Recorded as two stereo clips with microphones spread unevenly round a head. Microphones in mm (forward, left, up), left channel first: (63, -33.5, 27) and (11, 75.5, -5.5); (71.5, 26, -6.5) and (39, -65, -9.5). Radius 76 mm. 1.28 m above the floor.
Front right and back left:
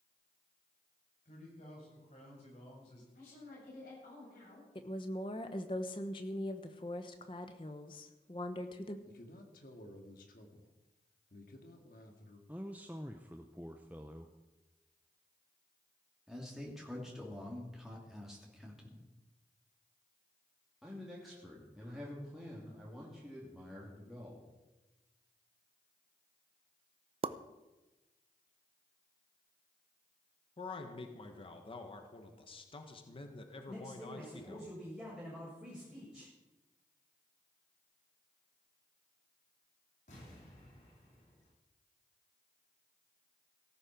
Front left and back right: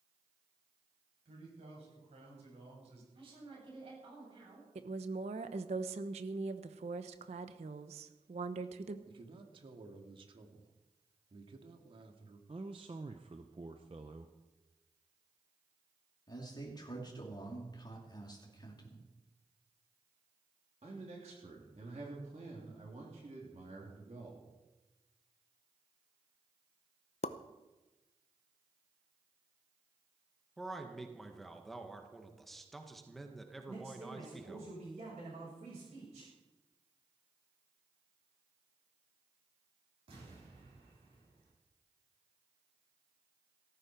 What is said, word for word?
It was more as though some genie of the forest clad hills wandered through the. He could not tell her of his trouble, and he could not laugh at her. I was sorry for the poor fellow. As they trudged along, Tot asked the captain, I'm an expert, and I have a plan I want you to admire and develop. Where I make my vow, thou art one of the stoutest men that ever Next mine eyes I beheld. You'll be yapping about free speech.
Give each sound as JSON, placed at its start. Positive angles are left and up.
{"t": 1.2, "sound": "a man speaking", "azimuth_deg": -110, "distance_m": 9.0}
{"t": 3.1, "sound": "a woman speaking", "azimuth_deg": -90, "distance_m": 8.5}
{"t": 4.8, "sound": "a woman speaking", "azimuth_deg": -130, "distance_m": 1.1}
{"t": 9.1, "sound": "a man speaking", "azimuth_deg": -85, "distance_m": 2.0}
{"t": 12.5, "sound": "a man speaking", "azimuth_deg": -165, "distance_m": 0.6}
{"t": 16.3, "sound": "a man speaking", "azimuth_deg": 30, "distance_m": 2.5}
{"t": 20.8, "sound": "a man speaking", "azimuth_deg": -160, "distance_m": 3.0}
{"t": 27.2, "sound": "a pop", "azimuth_deg": 75, "distance_m": 0.6}
{"t": 30.6, "sound": "a man speaking", "azimuth_deg": -20, "distance_m": 1.7}
{"t": 33.7, "sound": "a man speaking", "azimuth_deg": -160, "distance_m": 8.0}
{"t": 40.1, "sound": "an explosion", "azimuth_deg": -100, "distance_m": 9.0}